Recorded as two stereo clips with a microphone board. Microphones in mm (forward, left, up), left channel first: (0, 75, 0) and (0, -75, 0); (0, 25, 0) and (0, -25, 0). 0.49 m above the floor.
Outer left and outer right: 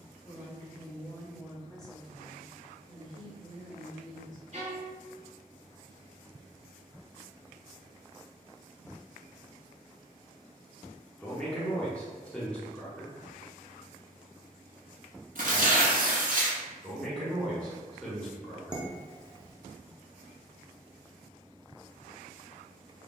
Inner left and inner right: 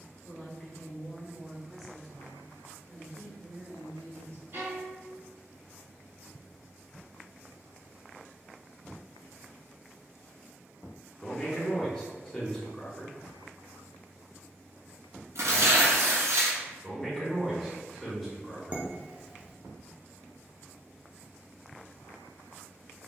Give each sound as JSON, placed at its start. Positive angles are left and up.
{"t": 0.2, "sound": "a woman speaking", "side_deg": 35, "distance_m": 1.6}
{"t": 4.5, "sound": "a violin", "side_deg": -50, "distance_m": 0.8}
{"t": 11.2, "sound": "a man speaking", "side_deg": 10, "distance_m": 0.7}
{"t": 15.3, "sound": "tearing paper", "side_deg": -75, "distance_m": 1.1}
{"t": 16.8, "sound": "a man speaking", "side_deg": 5, "distance_m": 1.6}
{"t": 18.7, "sound": "dishes clattering", "side_deg": -25, "distance_m": 0.5}